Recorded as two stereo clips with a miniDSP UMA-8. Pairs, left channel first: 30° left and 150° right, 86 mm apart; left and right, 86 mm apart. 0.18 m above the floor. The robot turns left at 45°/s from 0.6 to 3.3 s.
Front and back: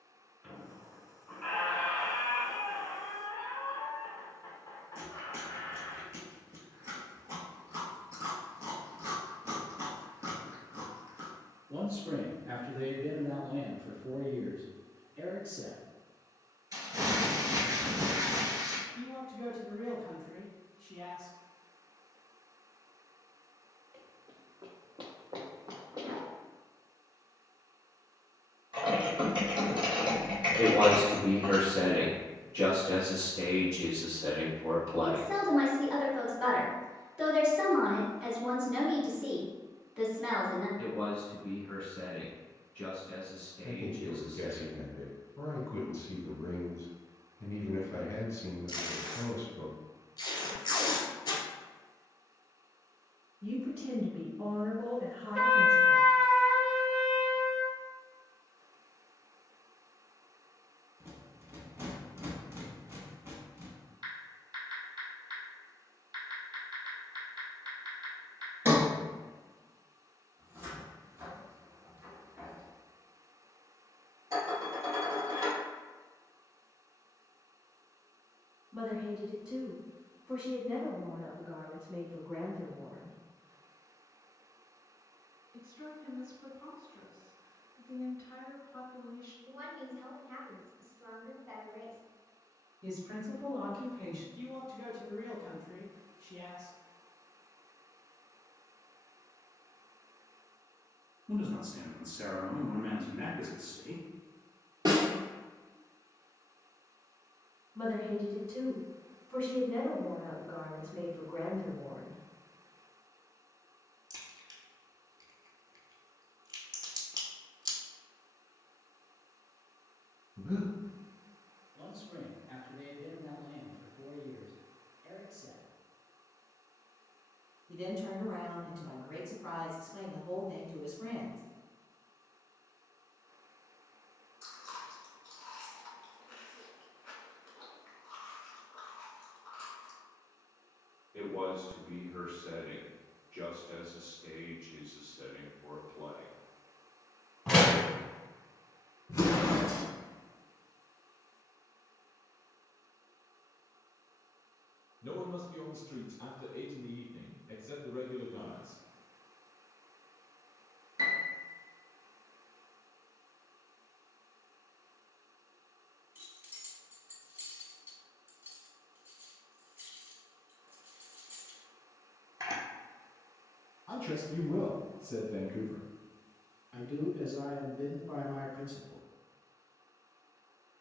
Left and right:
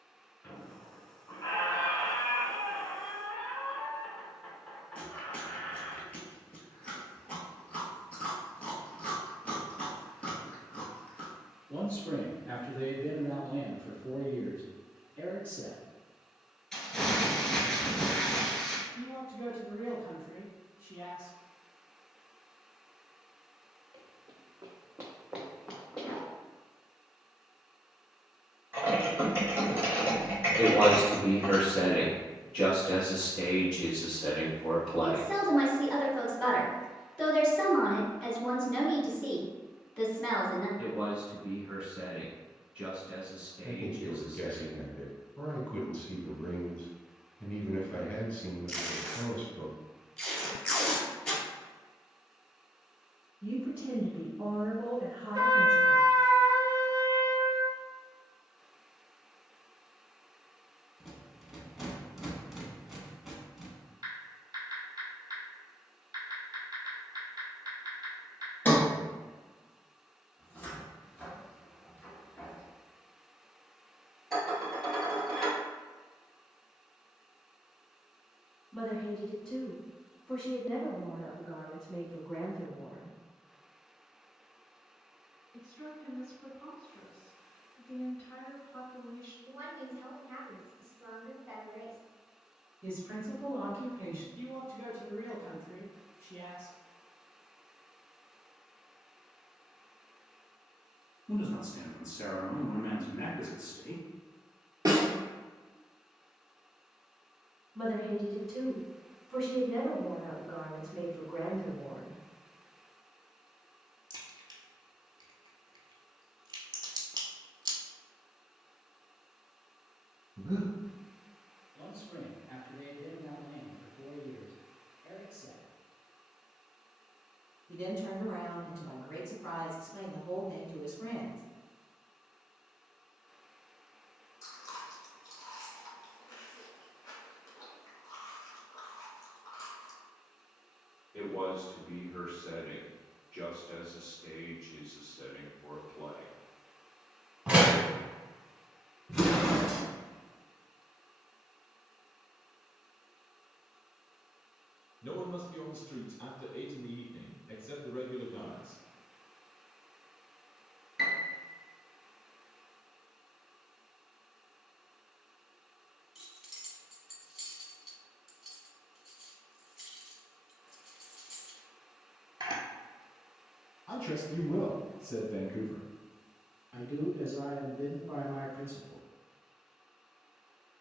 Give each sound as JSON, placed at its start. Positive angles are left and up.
{"t": 0.4, "sound": "a squeak", "azimuth_deg": 140, "distance_m": 0.9}
{"t": 5.0, "sound": "chewing", "azimuth_deg": 160, "distance_m": 1.0}
{"t": 11.7, "sound": "a man speaking", "azimuth_deg": 155, "distance_m": 1.8}
{"t": 16.7, "sound": "crumpling", "azimuth_deg": 175, "distance_m": 0.7}
{"t": 18.9, "sound": "a man speaking", "azimuth_deg": -55, "distance_m": 1.5}
{"t": 23.9, "sound": "running footsteps", "azimuth_deg": -95, "distance_m": 1.1}
{"t": 28.7, "sound": "typing on a keyboard", "azimuth_deg": -155, "distance_m": 1.3}
{"t": 30.6, "sound": "a man speaking", "azimuth_deg": 175, "distance_m": 1.9}
{"t": 35.0, "sound": "a woman speaking", "azimuth_deg": 155, "distance_m": 1.4}
{"t": 40.8, "sound": "a man speaking", "azimuth_deg": -30, "distance_m": 1.3}
{"t": 43.6, "sound": "a man speaking", "azimuth_deg": 30, "distance_m": 1.2}
{"t": 48.7, "sound": "tape being pulled", "azimuth_deg": 15, "distance_m": 0.7}
{"t": 53.4, "sound": "a woman speaking", "azimuth_deg": -110, "distance_m": 1.1}
{"t": 55.4, "sound": "a trumpet", "azimuth_deg": -65, "distance_m": 0.6}
{"t": 61.0, "sound": "a rattle", "azimuth_deg": -175, "distance_m": 0.7}
{"t": 64.0, "sound": "typing on a keyboard", "azimuth_deg": -130, "distance_m": 1.1}
{"t": 68.7, "sound": "a sliding door", "azimuth_deg": 155, "distance_m": 0.9}
{"t": 70.4, "sound": "a cupboard door", "azimuth_deg": 155, "distance_m": 1.2}
{"t": 74.3, "sound": "dishes clattering", "azimuth_deg": 175, "distance_m": 1.8}
{"t": 78.7, "sound": "a woman speaking", "azimuth_deg": 155, "distance_m": 1.1}
{"t": 85.5, "sound": "a woman speaking", "azimuth_deg": 35, "distance_m": 1.1}
{"t": 89.5, "sound": "a woman speaking", "azimuth_deg": -130, "distance_m": 1.7}
{"t": 92.8, "sound": "a woman speaking", "azimuth_deg": -145, "distance_m": 1.5}
{"t": 94.3, "sound": "a man speaking", "azimuth_deg": 105, "distance_m": 1.8}
{"t": 101.3, "sound": "a man speaking", "azimuth_deg": 135, "distance_m": 1.9}
{"t": 104.8, "sound": "a snare drum", "azimuth_deg": -130, "distance_m": 0.9}
{"t": 107.8, "sound": "a woman speaking", "azimuth_deg": 5, "distance_m": 1.4}
{"t": 114.1, "sound": "a crack", "azimuth_deg": -115, "distance_m": 0.7}
{"t": 120.4, "sound": "breathing", "azimuth_deg": -95, "distance_m": 1.5}
{"t": 121.8, "sound": "a man speaking", "azimuth_deg": 120, "distance_m": 1.4}
{"t": 127.7, "sound": "a woman speaking", "azimuth_deg": 95, "distance_m": 1.3}
{"t": 134.4, "sound": "chewing", "azimuth_deg": 105, "distance_m": 1.1}
{"t": 141.1, "sound": "a man speaking", "azimuth_deg": 180, "distance_m": 1.8}
{"t": 147.5, "sound": "a door slam", "azimuth_deg": -45, "distance_m": 0.9}
{"t": 149.1, "sound": "an explosion", "azimuth_deg": 5, "distance_m": 0.9}
{"t": 155.0, "sound": "a man speaking", "azimuth_deg": 60, "distance_m": 1.1}
{"t": 161.0, "sound": "a piano", "azimuth_deg": -175, "distance_m": 0.8}
{"t": 166.2, "sound": "keys jangling", "azimuth_deg": -170, "distance_m": 0.7}
{"t": 172.4, "sound": "a camera shutter", "azimuth_deg": -110, "distance_m": 0.6}
{"t": 173.9, "sound": "a man speaking", "azimuth_deg": 70, "distance_m": 1.4}
{"t": 176.7, "sound": "a man speaking", "azimuth_deg": -100, "distance_m": 1.1}